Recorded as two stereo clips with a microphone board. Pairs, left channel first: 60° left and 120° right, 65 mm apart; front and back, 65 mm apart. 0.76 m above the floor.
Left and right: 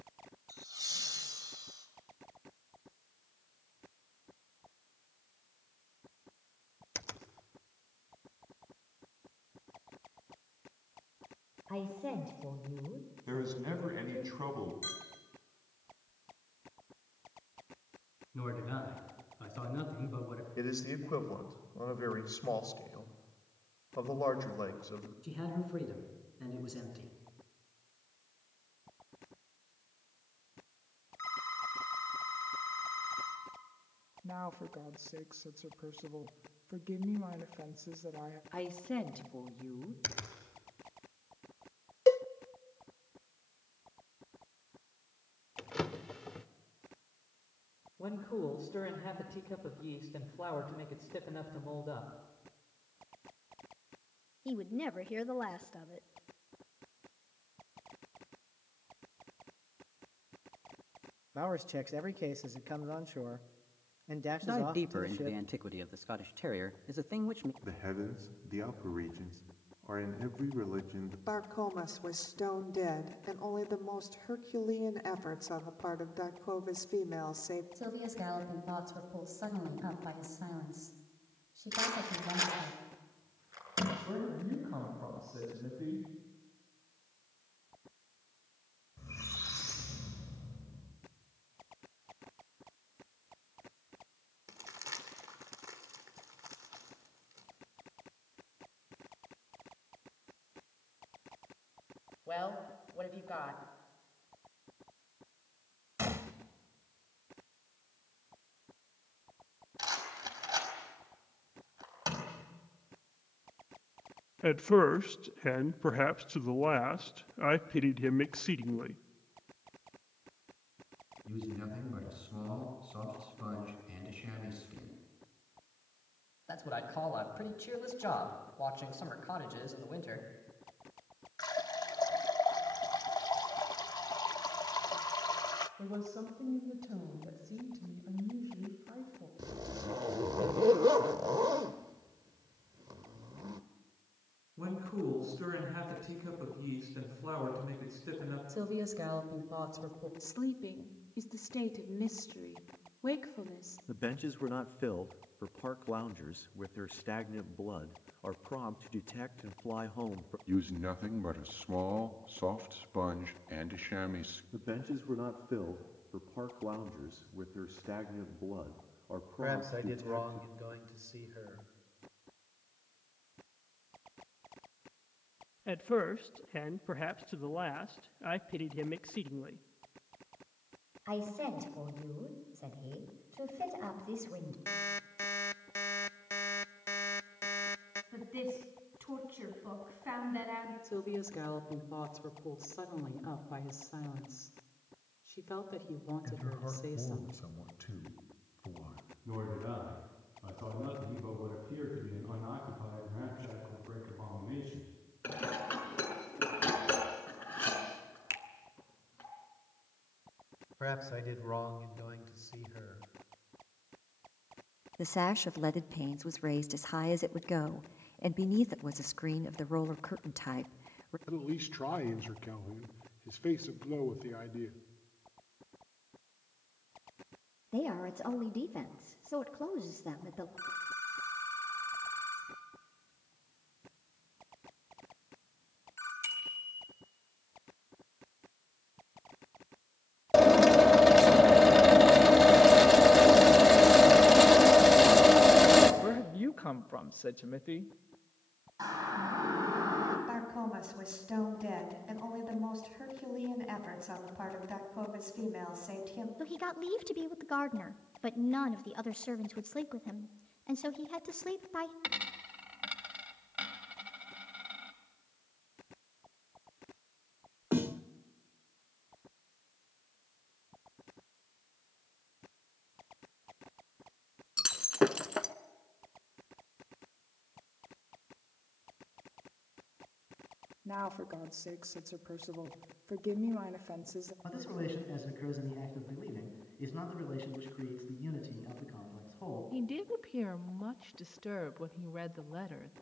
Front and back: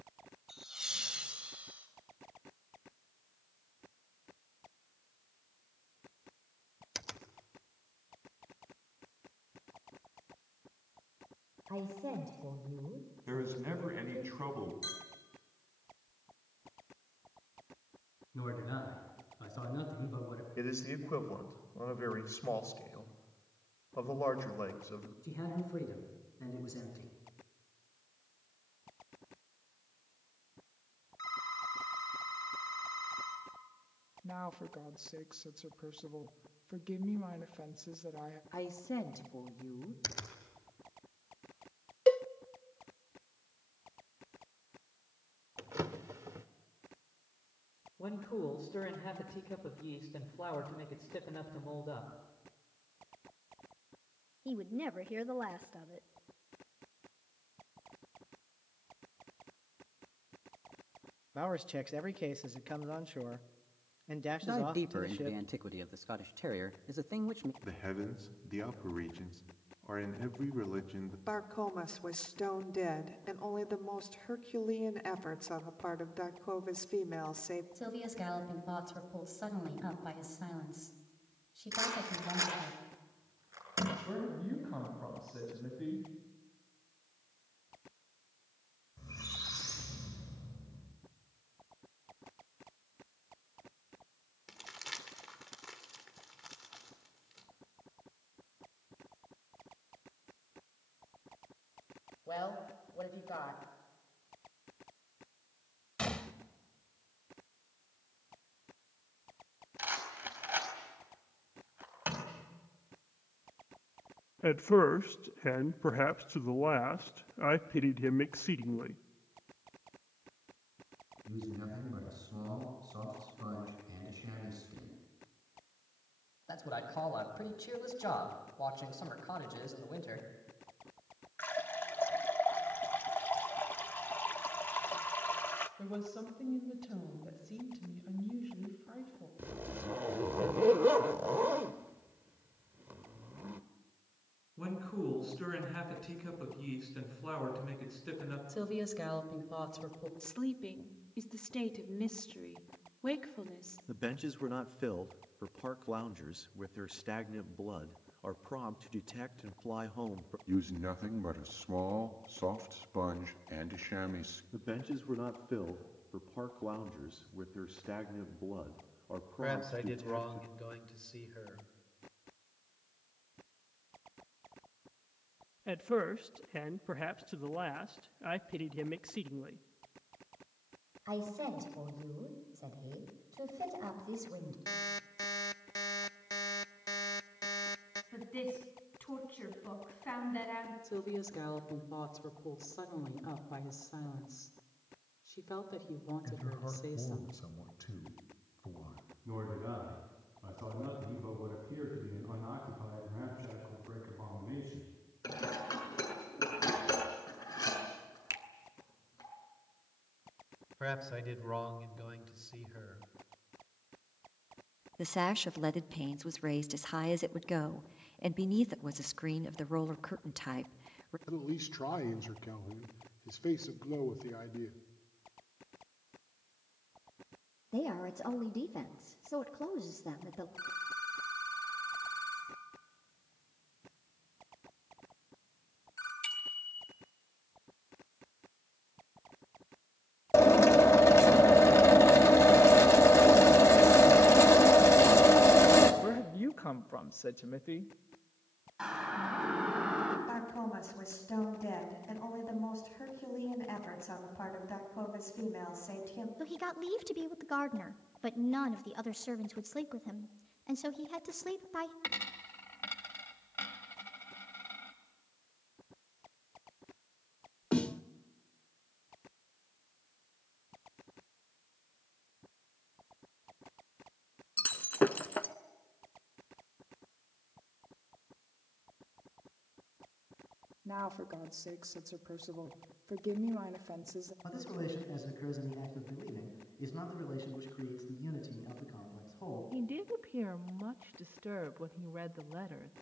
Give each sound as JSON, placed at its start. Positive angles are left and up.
{"t": 0.5, "sound": "laughter", "azimuth_deg": -95, "distance_m": 5.0}
{"t": 7.0, "sound": "a finger snap", "azimuth_deg": 95, "distance_m": 1.1}
{"t": 11.7, "sound": "a woman speaking", "azimuth_deg": 165, "distance_m": 3.0}
{"t": 13.3, "sound": "a man speaking", "azimuth_deg": -135, "distance_m": 5.0}
{"t": 14.8, "sound": "a clink", "azimuth_deg": 5, "distance_m": 5.0}
{"t": 18.3, "sound": "a man speaking", "azimuth_deg": 0, "distance_m": 7.5}
{"t": 20.6, "sound": "a man speaking", "azimuth_deg": 35, "distance_m": 3.0}
{"t": 25.2, "sound": "a man speaking", "azimuth_deg": -35, "distance_m": 9.0}
{"t": 31.2, "sound": "a phone ringing", "azimuth_deg": 10, "distance_m": 6.0}
{"t": 34.2, "sound": "a woman speaking", "azimuth_deg": -110, "distance_m": 1.1}
{"t": 38.5, "sound": "a woman speaking", "azimuth_deg": -5, "distance_m": 1.5}
{"t": 40.0, "sound": "a finger snap", "azimuth_deg": 0, "distance_m": 3.0}
{"t": 42.1, "sound": "a cowbell", "azimuth_deg": 60, "distance_m": 0.7}
{"t": 45.6, "sound": "a drawer", "azimuth_deg": 145, "distance_m": 1.0}
{"t": 48.0, "sound": "a man speaking", "azimuth_deg": 10, "distance_m": 3.0}
{"t": 54.5, "sound": "a woman speaking", "azimuth_deg": 130, "distance_m": 0.8}
{"t": 61.4, "sound": "a man speaking", "azimuth_deg": -110, "distance_m": 0.8}
{"t": 64.4, "sound": "a man speaking", "azimuth_deg": -160, "distance_m": 0.8}
{"t": 67.6, "sound": "a man speaking", "azimuth_deg": -95, "distance_m": 2.0}
{"t": 71.3, "sound": "a woman speaking", "azimuth_deg": 75, "distance_m": 1.5}
{"t": 77.8, "sound": "a woman speaking", "azimuth_deg": -90, "distance_m": 4.5}
{"t": 81.7, "sound": "a rattle", "azimuth_deg": -145, "distance_m": 7.0}
{"t": 84.0, "sound": "a woman speaking", "azimuth_deg": -85, "distance_m": 6.0}
{"t": 89.0, "sound": "a squeak", "azimuth_deg": 20, "distance_m": 9.0}
{"t": 94.5, "sound": "crumpling", "azimuth_deg": -90, "distance_m": 3.0}
{"t": 102.3, "sound": "a woman speaking", "azimuth_deg": -10, "distance_m": 4.5}
{"t": 106.0, "sound": "a gunshot", "azimuth_deg": -75, "distance_m": 1.2}
{"t": 109.8, "sound": "a rattle", "azimuth_deg": -125, "distance_m": 5.0}
{"t": 114.4, "sound": "a man speaking", "azimuth_deg": -10, "distance_m": 0.5}
{"t": 121.3, "sound": "a man speaking", "azimuth_deg": 170, "distance_m": 7.0}
{"t": 126.5, "sound": "a man speaking", "azimuth_deg": 10, "distance_m": 5.0}
{"t": 131.4, "sound": "a running tap", "azimuth_deg": 55, "distance_m": 0.8}
{"t": 135.8, "sound": "a woman speaking", "azimuth_deg": -95, "distance_m": 3.5}
{"t": 139.4, "sound": "a zipper", "azimuth_deg": -120, "distance_m": 1.2}
{"t": 144.6, "sound": "a man speaking", "azimuth_deg": -85, "distance_m": 9.5}
{"t": 148.5, "sound": "a woman speaking", "azimuth_deg": -90, "distance_m": 3.5}
{"t": 150.2, "sound": "a woman speaking", "azimuth_deg": 75, "distance_m": 1.6}
{"t": 153.9, "sound": "a man speaking", "azimuth_deg": 105, "distance_m": 0.7}
{"t": 160.5, "sound": "a man speaking", "azimuth_deg": -170, "distance_m": 1.1}
{"t": 164.5, "sound": "a man speaking", "azimuth_deg": -110, "distance_m": 1.4}
{"t": 169.4, "sound": "a man speaking", "azimuth_deg": -80, "distance_m": 3.0}
{"t": 175.7, "sound": "a man speaking", "azimuth_deg": 115, "distance_m": 0.6}
{"t": 181.1, "sound": "a woman speaking", "azimuth_deg": -165, "distance_m": 4.5}
{"t": 184.7, "sound": "an alarm clock", "azimuth_deg": 15, "distance_m": 0.8}
{"t": 188.1, "sound": "a woman speaking", "azimuth_deg": -60, "distance_m": 6.0}
{"t": 190.8, "sound": "a woman speaking", "azimuth_deg": 15, "distance_m": 2.5}
{"t": 196.2, "sound": "a man speaking", "azimuth_deg": 15, "distance_m": 3.5}
{"t": 199.2, "sound": "a man speaking", "azimuth_deg": -140, "distance_m": 7.5}
{"t": 205.2, "sound": "dishes clattering", "azimuth_deg": 0, "distance_m": 6.5}
{"t": 208.3, "sound": "a finger snap", "azimuth_deg": -160, "distance_m": 1.5}
{"t": 210.8, "sound": "a man speaking", "azimuth_deg": 95, "distance_m": 2.5}
{"t": 215.0, "sound": "a woman speaking", "azimuth_deg": 95, "distance_m": 0.7}
{"t": 221.3, "sound": "a man speaking", "azimuth_deg": 5, "distance_m": 1.5}
{"t": 227.7, "sound": "a woman speaking", "azimuth_deg": 10, "distance_m": 1.3}
{"t": 230.6, "sound": "a phone ringing", "azimuth_deg": 10, "distance_m": 4.5}
{"t": 236.2, "sound": "a bicycle bell", "azimuth_deg": -75, "distance_m": 3.0}
{"t": 240.3, "sound": "a drill", "azimuth_deg": -30, "distance_m": 1.8}
{"t": 246.0, "sound": "a woman speaking", "azimuth_deg": 15, "distance_m": 0.7}
{"t": 248.8, "sound": "a siren", "azimuth_deg": -100, "distance_m": 6.5}
{"t": 250.3, "sound": "a woman speaking", "azimuth_deg": -45, "distance_m": 6.0}
{"t": 256.4, "sound": "a woman speaking", "azimuth_deg": 90, "distance_m": 1.0}
{"t": 262.0, "sound": "a dropped coin", "azimuth_deg": -50, "distance_m": 2.0}
{"t": 267.7, "sound": "a snare drum", "azimuth_deg": -70, "distance_m": 0.6}
{"t": 274.6, "sound": "breaking glass", "azimuth_deg": -50, "distance_m": 0.8}
{"t": 280.9, "sound": "a woman speaking", "azimuth_deg": -160, "distance_m": 1.3}
{"t": 284.4, "sound": "a man speaking", "azimuth_deg": 0, "distance_m": 7.0}
{"t": 289.7, "sound": "a woman speaking", "azimuth_deg": 155, "distance_m": 0.9}